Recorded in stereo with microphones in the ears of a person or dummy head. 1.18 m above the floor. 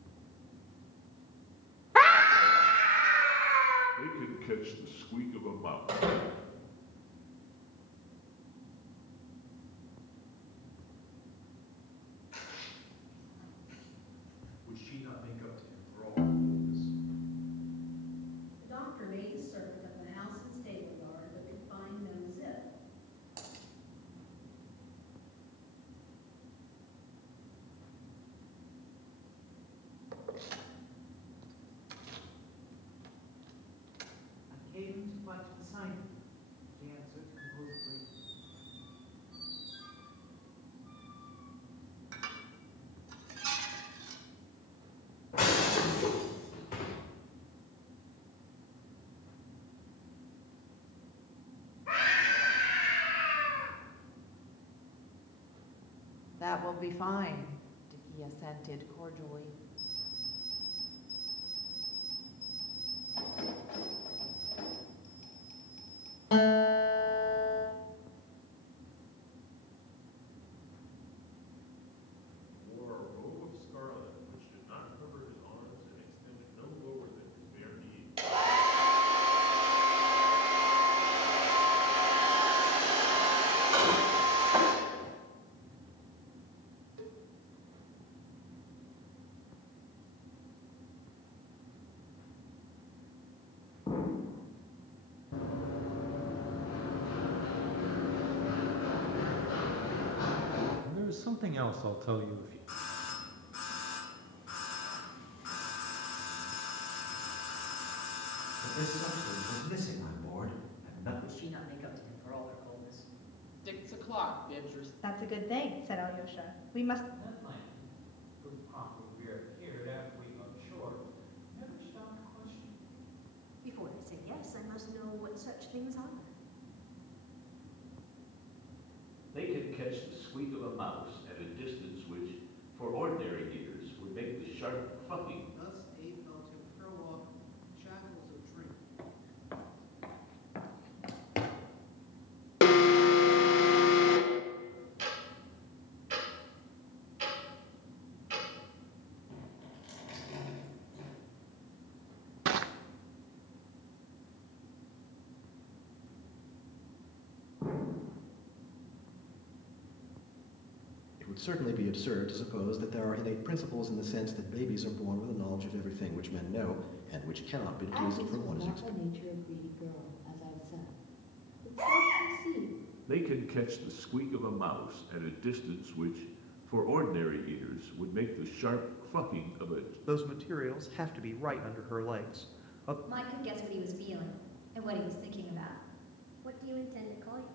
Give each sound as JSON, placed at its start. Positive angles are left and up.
{"t": 1.9, "sound": "a scream", "side_deg": 5, "distance_m": 0.9}
{"t": 4.0, "sound": "a man speaking", "side_deg": 35, "distance_m": 1.7}
{"t": 5.9, "sound": "a door slam", "side_deg": -30, "distance_m": 4.5}
{"t": 12.3, "sound": "a splash", "side_deg": 40, "distance_m": 6.5}
{"t": 14.7, "sound": "a man speaking", "side_deg": 75, "distance_m": 6.0}
{"t": 16.2, "sound": "a piano", "side_deg": 35, "distance_m": 0.8}
{"t": 18.6, "sound": "a woman speaking", "side_deg": 45, "distance_m": 6.5}
{"t": 23.4, "sound": "a dropped coin", "side_deg": -45, "distance_m": 1.6}
{"t": 30.1, "sound": "keys jangling", "side_deg": -50, "distance_m": 1.2}
{"t": 34.5, "sound": "a man speaking", "side_deg": -15, "distance_m": 4.5}
{"t": 37.4, "sound": "a squeak", "side_deg": -5, "distance_m": 2.0}
{"t": 42.1, "sound": "dishes clattering", "side_deg": -70, "distance_m": 1.4}
{"t": 45.3, "sound": "breaking glass", "side_deg": 35, "distance_m": 2.5}
{"t": 51.9, "sound": "a scream", "side_deg": 55, "distance_m": 5.5}
{"t": 56.4, "sound": "a woman speaking", "side_deg": 15, "distance_m": 1.3}
{"t": 59.8, "sound": "an alarm clock", "side_deg": 45, "distance_m": 4.5}
{"t": 66.3, "sound": "a guitar", "side_deg": 55, "distance_m": 5.5}
{"t": 72.5, "sound": "a man speaking", "side_deg": 85, "distance_m": 6.5}
{"t": 78.2, "sound": "a hair dryer", "side_deg": -25, "distance_m": 2.0}
{"t": 83.7, "sound": "dishes clattering", "side_deg": -15, "distance_m": 7.0}
{"t": 87.0, "sound": "a cowbell", "side_deg": -65, "distance_m": 1.0}
{"t": 93.9, "sound": "an explosion", "side_deg": 20, "distance_m": 1.2}
{"t": 95.3, "sound": "running footsteps", "side_deg": 75, "distance_m": 4.0}
{"t": 100.8, "sound": "a man speaking", "side_deg": -55, "distance_m": 0.7}
{"t": 102.7, "sound": "a doorbell", "side_deg": 60, "distance_m": 2.0}
{"t": 108.6, "sound": "a man speaking", "side_deg": 55, "distance_m": 5.0}
{"t": 111.2, "sound": "a man speaking", "side_deg": 80, "distance_m": 3.5}
{"t": 113.7, "sound": "a woman speaking", "side_deg": 30, "distance_m": 2.0}
{"t": 115.0, "sound": "a woman speaking", "side_deg": 25, "distance_m": 1.3}
{"t": 117.1, "sound": "a man speaking", "side_deg": -20, "distance_m": 6.0}
{"t": 123.6, "sound": "a woman speaking", "side_deg": -80, "distance_m": 2.0}
{"t": 129.3, "sound": "a man speaking", "side_deg": 0, "distance_m": 7.0}
{"t": 135.5, "sound": "a man speaking", "side_deg": 75, "distance_m": 6.5}
{"t": 139.0, "sound": "footsteps", "side_deg": 0, "distance_m": 1.1}
{"t": 142.6, "sound": "an alarm", "side_deg": 55, "distance_m": 1.0}
{"t": 145.0, "sound": "ticking", "side_deg": -40, "distance_m": 2.0}
{"t": 149.3, "sound": "dripping", "side_deg": 25, "distance_m": 5.0}
{"t": 152.4, "sound": "crushing", "side_deg": -65, "distance_m": 0.6}
{"t": 157.6, "sound": "an explosion", "side_deg": -5, "distance_m": 1.2}
{"t": 161.2, "sound": "a man speaking", "side_deg": 25, "distance_m": 1.5}
{"t": 167.9, "sound": "a woman speaking", "side_deg": 40, "distance_m": 3.5}
{"t": 171.8, "sound": "a baby crying", "side_deg": -30, "distance_m": 3.5}
{"t": 173.1, "sound": "a man speaking", "side_deg": -70, "distance_m": 0.8}
{"t": 180.1, "sound": "a man speaking", "side_deg": -5, "distance_m": 0.8}
{"t": 183.1, "sound": "a woman speaking", "side_deg": -50, "distance_m": 3.0}
{"t": 186.4, "sound": "a woman speaking", "side_deg": -60, "distance_m": 0.9}